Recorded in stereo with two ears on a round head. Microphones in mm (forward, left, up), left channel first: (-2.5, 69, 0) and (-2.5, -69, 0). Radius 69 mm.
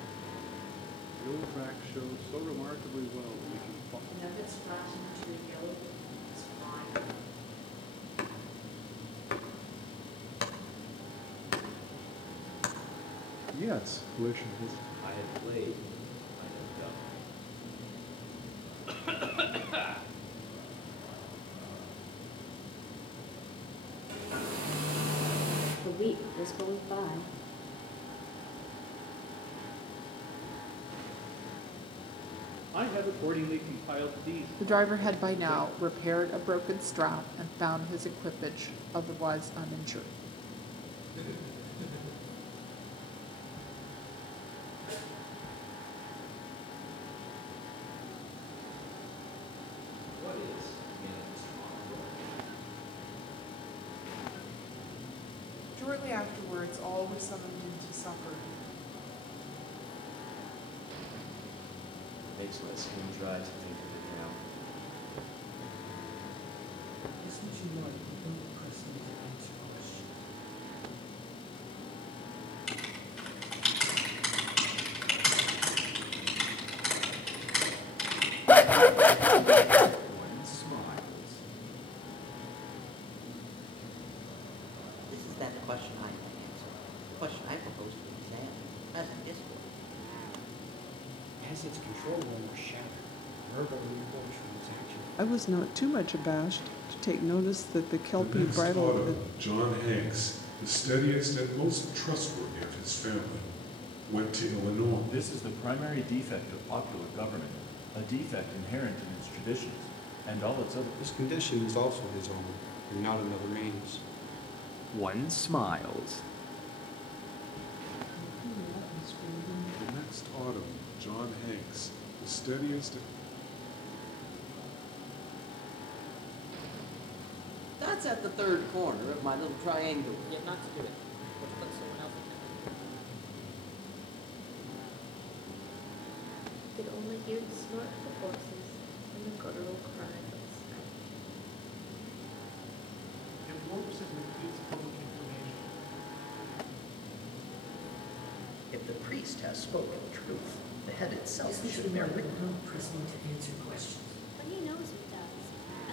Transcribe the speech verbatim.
The old track shows so remarkably well that we can follow. And if it's flashing to the yellow, it's fine. Yeah, it's collision. I have played. The week just goes by. I have accordingly compiled these. The driver had by now repaired a broken strap and found his equipage otherwise uninjured. Shortly afterwards, all were summoned into supper. It makes my skin dry to think of it now. Isn't you like the little person with the answer question? One smiles. This is that question I can answer. The question I propose to the exam as a discord. As its control room was shattered, verbal reproach from its action. I was not too much abashed to take notice that the Kelpie bridle of the John Hanks, the steadiest and most trustworthy of his family, went to Illinois. This is the primary defect of popular government, a defect inherent in its traditions, and all its other. This condition is also his own, and not another man's. One smiles. The next autumn, John Hanks, the steadiest. That's at the third corner of my little triangle. Yeah, not to do it. Let's put someone else in there. Could only hear the snort of the horses and the guttural cry of the sky. Informs and repeats public information. If the priest has spoken truth, the head itself should bear witness. No person to answer questions. But he knows it does.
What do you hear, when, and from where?
1.2 s a man speaking: 10° right (ahead or behind), 1.2 m
4.1 s a woman speaking: 55° right (ahead or behind), 9 m
7.0 s chopping: 65° left (ahead or behind), 2.0 m
13.5 s a man speaking: 15° right (ahead or behind), 0.7 m
15.0 s a man speaking: 70° right (ahead or behind), 3 m
18.9 s a cough: 5° right (ahead or behind), 1.9 m
24.1 s a hair dryer: 60° right (ahead or behind), 4.5 m
25.8 s a woman speaking: 30° left (ahead or behind), 1.4 m
32.7 s a man speaking: 50° right (ahead or behind), 1.1 m
34.6 s a woman speaking: 25° right (ahead or behind), 0.8 m
41.1 s laughter: 40° right (ahead or behind), 6 m
44.9 s a snare drum: 60° right (ahead or behind), 7.5 m
50.2 s a man speaking: 20° right (ahead or behind), 6.5 m
55.8 s a woman speaking: 15° left (ahead or behind), 3 m
62.2 s a man speaking: 25° right (ahead or behind), 3 m
67.2 s a man speaking: 35° right (ahead or behind), 2.5 m
72.7 s writing: centre (ahead or behind), 5.5 m
78.5 s scissors: 10° left (ahead or behind), 0.7 m
80.1 s a man speaking: 70° left (ahead or behind), 3.5 m
85.1 s a man speaking: 35° right (ahead or behind), 1.8 m
91.4 s a man speaking: 45° right (ahead or behind), 2.5 m
95.2 s a woman speaking: 25° left (ahead or behind), 0.6 m
98.2 s a man speaking: 65° right (ahead or behind), 6 m
105.1 s a man speaking: 20° left (ahead or behind), 3.5 m
111.0 s a man speaking: 50° left (ahead or behind), 2 m
114.9 s a man speaking: 10° left (ahead or behind), 0.8 m
118.2 s a woman speaking: 70° left (ahead or behind), 2.5 m
119.8 s a man speaking: 30° left (ahead or behind), 1.0 m
127.8 s a woman speaking: 35° right (ahead or behind), 1.3 m
130.3 s a man speaking: 30° right (ahead or behind), 1.7 m
136.7 s a woman speaking: 10° right (ahead or behind), 1.5 m
143.4 s a man speaking: centre (ahead or behind), 2.5 m
148.7 s a man speaking: 70° left (ahead or behind), 2.5 m
151.4 s a man speaking: 60° right (ahead or behind), 9 m
154.4 s a woman speaking: 40° left (ahead or behind), 1.3 m